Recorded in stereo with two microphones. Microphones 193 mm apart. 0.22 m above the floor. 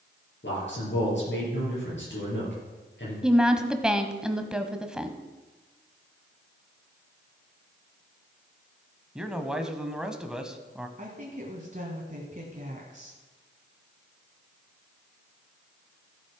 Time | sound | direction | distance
0.4 | a man speaking | 65° left (ahead or behind) | 6 m
3.2 | a woman speaking | 5° right (ahead or behind) | 1.0 m
9.2 | a man speaking | 5° right (ahead or behind) | 1.2 m
11.0 | a woman speaking | 40° right (ahead or behind) | 1.8 m